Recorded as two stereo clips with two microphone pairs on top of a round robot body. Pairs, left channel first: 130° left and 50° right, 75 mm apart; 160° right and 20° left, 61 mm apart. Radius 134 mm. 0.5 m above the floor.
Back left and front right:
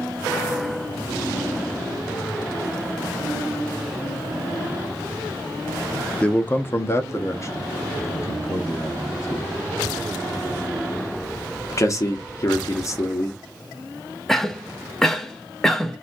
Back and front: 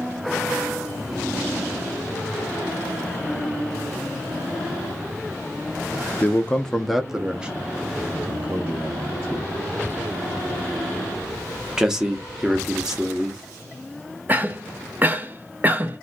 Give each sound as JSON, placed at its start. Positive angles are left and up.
{"t": 6.2, "sound": "a man speaking", "azimuth_deg": -150, "distance_m": 0.7}
{"t": 11.8, "sound": "a man speaking", "azimuth_deg": 90, "distance_m": 1.1}
{"t": 14.3, "sound": "a cough", "azimuth_deg": 35, "distance_m": 0.9}